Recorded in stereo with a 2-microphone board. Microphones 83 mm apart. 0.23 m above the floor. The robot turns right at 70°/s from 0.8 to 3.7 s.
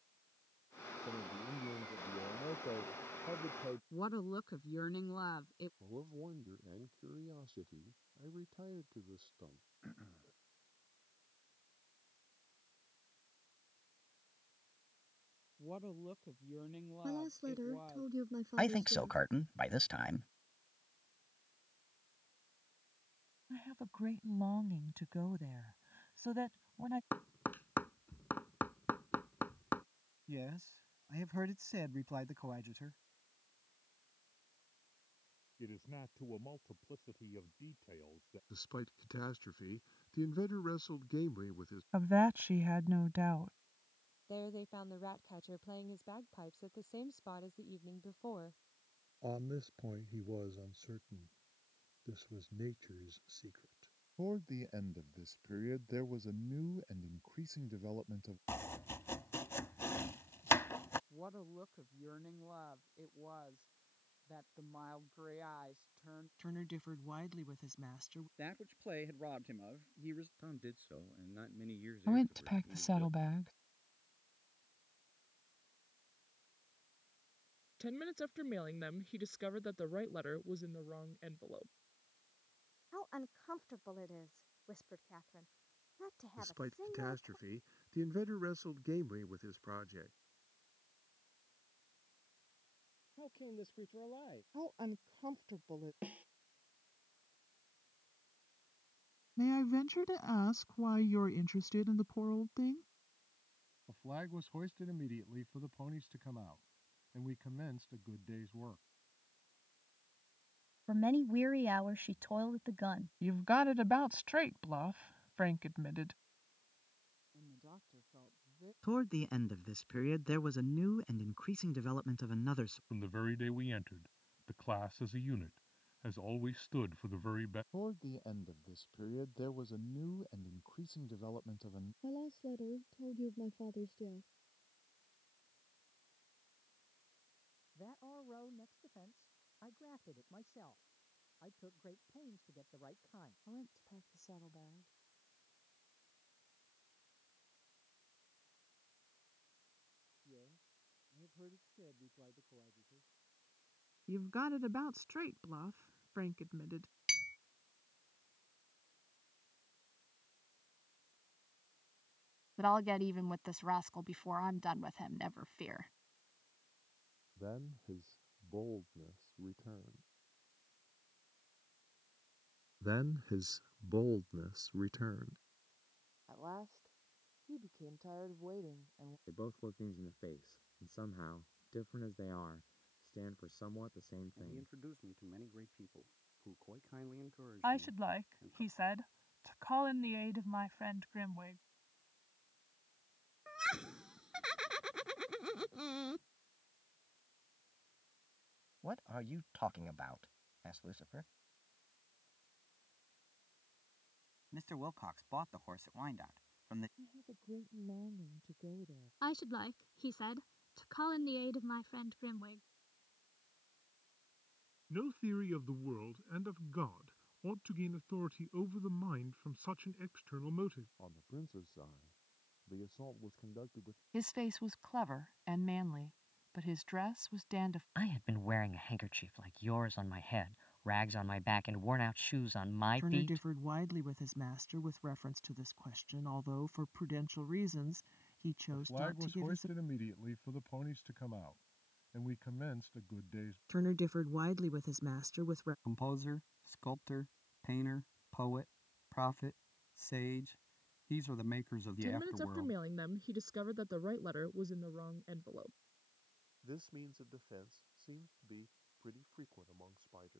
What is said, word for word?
Some of the Indians of the Orinoco have the type. What a look of yearning love. It Full of wonder and curiosity, I retired to the stump. What a look of yearning love. My last letter told you of my father's I think so, Carton, by this time. I have a great longing to go there, so that when I... Yes, I have heard it said, replied the coadjutor. It is not to a multiplicity of details that... Despite catastrophe, the inventor wrestled gamely with his... Of that she had no doubt. There they found the rat-catcher playing his bagpipes at the same spot as the evening before. On this point he was uncertain. This was nature's secret. Toward the end of this period, there was a new and increasing development of... What a look of yearning love it was that the mild gray eyes turned. Turner differed widely with his master. That which play had robbed him of, he res... Tom did so, and not many years I went to pack the saddlebag. Ten minutes after mailing them, he discovered that the right letter was in the wrong envelope. How uncomfortable it is, whispered Catherine. Not to have Despite a single... catastrophe, the inventor wrestled gamely with his project. How came this creature alive? How uncomfortable it... May I venture to ask why you're interested in the poor old thing? A flag was hoisted immediately for the ponies to come out, and we commenced a good day's work. For many weary hours she toiled at the gun. You've got it about straight, Bluff, Frank admitted. And the doctor felt very... Toward the end of this period, there was a new and increasing development of another... From the very day we entered, the class as a unit has always stood for the very best... Toward the end of this period, there was a new and increasing development of an... My last letter told you of my father's death. That R row next defense, I grafted it myself. I took great pains to get the right kind. I went to pack the saddlebag. Yes, I have heard it said, replied the coadjutor. You've got it about straight, Bluff, Frank admitted. But I'll get even with this rascal before I'm done with him, never fear. Then his boldness returned. Then his boldness returned. At last, he became tired of waiting, and they both look things in the face, and somehow, different as they are, stand for somewhat the same thing. And he introduced me to many great people, who quite kindly encouraged I me. I should like, he said, to call in the aid of my friend Grimwig. What are you talking about? Asked Lucifer. Mister Wilcox bought the horse at Wyandotte from the... I have a great longing to go there. I should like, he said, to call in the aid of my friend Grimwig. No theory of the world and of God ought to gain authority over the mind from such an external motive. On the prince's side, the assault was conducted with... His face was clever and manly, but his dress was dandified. I had been wearing a handkerchief like yours on my head, rags on my back, and worn-out shoes on my Turner feet. Turner differed widely with his master with reference to this question, although, for prudential reasons, he chose not to give his... The flag was hoisted immediately for the ponies to come out, and we commenced a good day's... Turner differed widely with his master with re... Composer, sculptor, painter, poet, prophet, sage... These are the makers of the afterworld. Ten minutes after mailing them, he discovered that the right letter was in the wrong envelope. This means of defense seems to be pretty frequent among spiders.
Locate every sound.
1.0 s a man speaking: straight ahead; by 3.8 s 170° right
3.9 s a woman speaking: 60° left (ahead or behind)
5.8 s a man speaking: 85° right
9.8 s throat clearing: 5° left (ahead or behind)
15.6 s a woman speaking: 5° right (ahead or behind)
17.0 s a woman speaking: 45° right (ahead or behind)
18.6 s a man speaking: 10° left (ahead or behind)
23.5 s a woman speaking: 30° right (ahead or behind)
27.1 s tapping: 25° left (ahead or behind)
30.3 s a man speaking: 35° right (ahead or behind)
35.6 s a man speaking: 45° left (ahead or behind)
38.5 s a man speaking: 60° left (ahead or behind)
41.9 s a woman speaking: 25° right (ahead or behind)
44.3 s a woman speaking: 45° left (ahead or behind)
49.2 s a man speaking: 55° right (ahead or behind)
54.2 s a man speaking: 45° right (ahead or behind)
58.5 s chopping: 30° left (ahead or behind)
61.1 s a woman speaking: 15° right (ahead or behind)
66.4 s a woman speaking: 5° right (ahead or behind)
68.4 s a man speaking: 20° right (ahead or behind)
70.4 s a man speaking: 20° right (ahead or behind)
72.1 s a woman speaking: centre (ahead or behind)
77.8 s a woman speaking: centre (ahead or behind)
82.9 s a woman speaking: 5° left (ahead or behind)
86.4 s a man speaking: 40° right (ahead or behind)
93.2 s a man speaking: 70° left (ahead or behind)
94.5 s a woman speaking: 65° right (ahead or behind)
96.0 s a snare drum: 20° right (ahead or behind)
99.4 s a woman speaking: 45° left (ahead or behind)
103.9 s a man speaking: 20° right (ahead or behind)
110.9 s a woman speaking: 25° right (ahead or behind)
113.2 s a woman speaking: 20° right (ahead or behind)
117.3 s a woman speaking: 80° right
118.8 s a man speaking: 10° left (ahead or behind)
122.9 s a man speaking: 15° left (ahead or behind)
127.7 s a man speaking: 75° left (ahead or behind)
132.0 s a woman speaking: 75° left (ahead or behind)
137.8 s a man speaking: 35° left (ahead or behind)
143.5 s a woman speaking: 40° left (ahead or behind)
150.2 s a man speaking: 45° right (ahead or behind)
154.1 s a woman speaking: 35° right (ahead or behind)
157.1 s a clink: 5° right (ahead or behind)
162.6 s a woman speaking: 10° right (ahead or behind)
167.4 s a man speaking: 40° right (ahead or behind)
172.8 s a man speaking: 50° right (ahead or behind)
176.3 s a woman speaking: 40° right (ahead or behind)
179.3 s a man speaking: 60° left (ahead or behind)
184.4 s a man speaking: 25° right (ahead or behind)
187.6 s a woman speaking: 35° right (ahead or behind)
193.5 s laughter: 10° right (ahead or behind)
198.8 s a man speaking: 15° right (ahead or behind)
204.5 s a man speaking: 35° right (ahead or behind)
207.0 s a woman speaking: 65° right (ahead or behind)
209.2 s a woman speaking: 60° left (ahead or behind)
214.9 s a man speaking: 20° right (ahead or behind)
221.0 s a man speaking: 60° left (ahead or behind)
224.1 s a woman speaking: 10° right (ahead or behind)
227.9 s a man speaking: 20° left (ahead or behind)
233.0 s a woman speaking: 35° right (ahead or behind)
238.7 s a man speaking: 25° left (ahead or behind)
243.7 s a woman speaking: 45° right (ahead or behind)
245.8 s a man speaking: 30° left (ahead or behind)
252.0 s a woman speaking: 55° right (ahead or behind)
256.6 s a man speaking: 80° right